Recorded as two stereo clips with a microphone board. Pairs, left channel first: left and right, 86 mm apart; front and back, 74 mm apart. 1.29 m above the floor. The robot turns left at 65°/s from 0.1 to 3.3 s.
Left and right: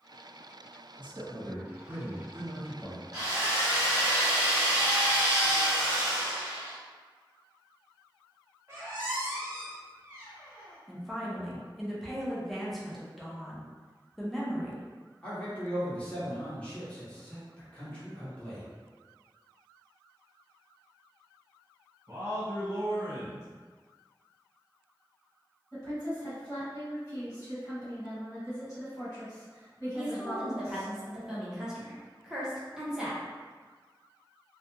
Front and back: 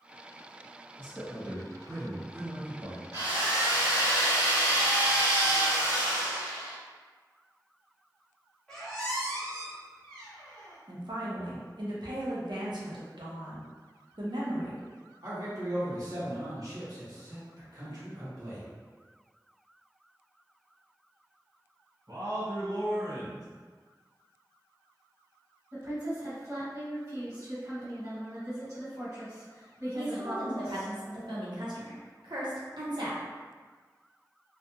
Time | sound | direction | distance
1.0 | a man speaking | 65° right | 1.4 m
3.1 | a drill | 135° right | 1.3 m
8.7 | a squeak | 70° right | 1.1 m
10.9 | a woman speaking | straight behind | 0.7 m
15.2 | a man speaking | 160° left | 1.0 m
22.1 | a man speaking | 145° right | 1.4 m
25.7 | a woman speaking | 140° left | 1.4 m
29.9 | a woman speaking | 170° right | 0.8 m